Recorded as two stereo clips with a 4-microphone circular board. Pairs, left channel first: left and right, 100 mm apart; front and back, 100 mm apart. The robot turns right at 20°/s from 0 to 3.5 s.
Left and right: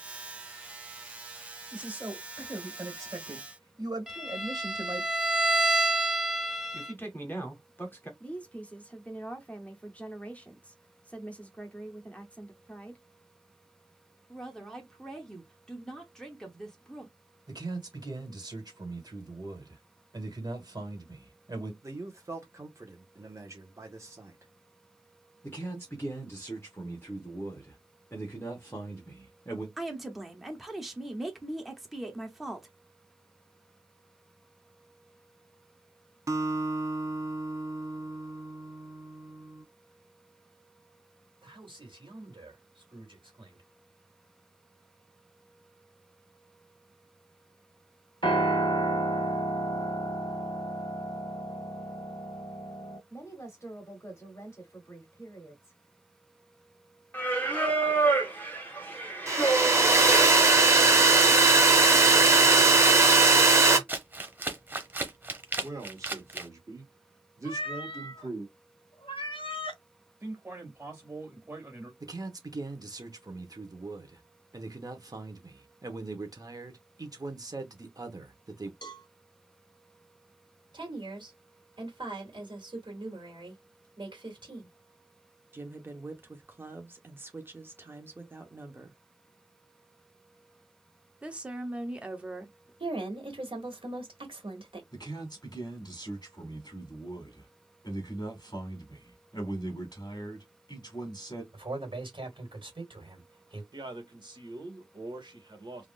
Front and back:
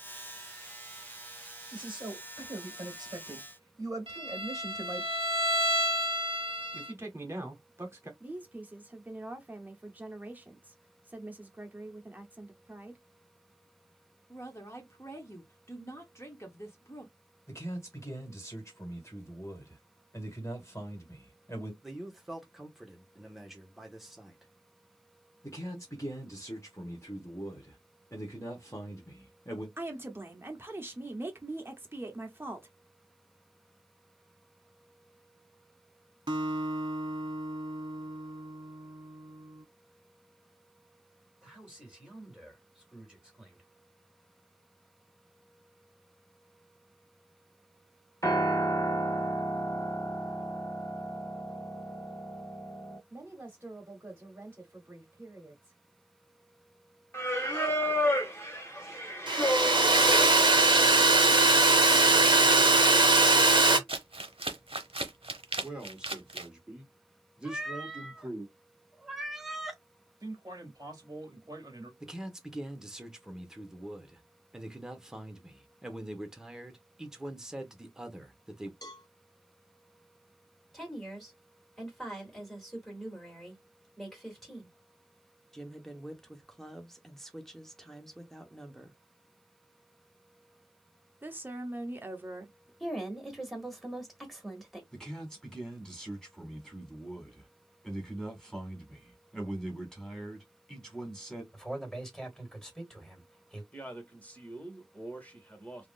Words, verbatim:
This is so utterly unexpected. You obtain admission to my... If you take me now, Buck's got... These pieces have been in our family for generations, said Missus Gregory with an accent of pride. Brother, I pray you, do not drink of this brook. The cats began to search for me through the wood, and they could not find me, and with... The youth felt comforted, in a measure, by this sight. The cats began to search for me through the wood, and they could not find me, and with... I am to blame, and punish me, make me expiate my fault. The house is yonder, Scrooge exclaimed. Many less durable goods are rented for brief periods. Well, said Fledgeby, this won't improve. Seemed quite impossible and quite uninter... The cats began to search for me through the wood, and they could not find me. And when they were tired, each one said to the other that they... Ten years, and five as a supernumerary, make fifteen. Jim had been whipped with clubs and switches times without number. This ceremony over... Herein it resembles the most excellent thing. The cats began to search for me through the wood, and they could not find me. And when they were tired, each one said... Before the base captain could speak to him, he... He either concealed, or she had lost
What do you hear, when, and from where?
1.7 s a man speaking: 170° right, 1.6 m; by 5.1 s 135° right, 1.6 m
4.1 s a violin: 175° right, 1.0 m
6.7 s a man speaking: 145° left, 1.0 m
8.2 s a woman speaking: 140° left, 0.7 m
14.3 s a woman speaking: 15° left, 0.8 m
17.5 s a man speaking: 55° right, 1.6 m
21.8 s a man speaking: 100° right, 1.1 m
25.4 s a man speaking: 40° left, 1.0 m
29.8 s a woman speaking: 175° right, 0.7 m
36.3 s a guitar: 145° right, 0.8 m
41.4 s a man speaking: 90° right, 2.0 m
48.2 s a piano: 55° left, 1.1 m
53.1 s a woman speaking: 130° left, 1.0 m
57.1 s singing: 35° left, 1.1 m
59.3 s a hair dryer: 150° right, 0.7 m
63.9 s crumpling: 160° right, 0.7 m
65.6 s a man speaking: 110° right, 1.6 m
67.5 s a cat meowing: 90° left, 0.7 m
70.2 s a man speaking: 140° right, 1.9 m
72.0 s a man speaking: 100° right, 0.9 m
78.8 s a cowbell: 50° left, 0.7 m
80.7 s a woman speaking: 90° right, 2 m
85.5 s a woman speaking: 85° right, 0.8 m
91.2 s a woman speaking: 150° right, 0.7 m
92.8 s a woman speaking: 90° right, 1.6 m
94.9 s a man speaking: 80° left, 1.7 m
101.5 s a man speaking: 85° right, 2 m
103.7 s a man speaking: 75° right, 1.3 m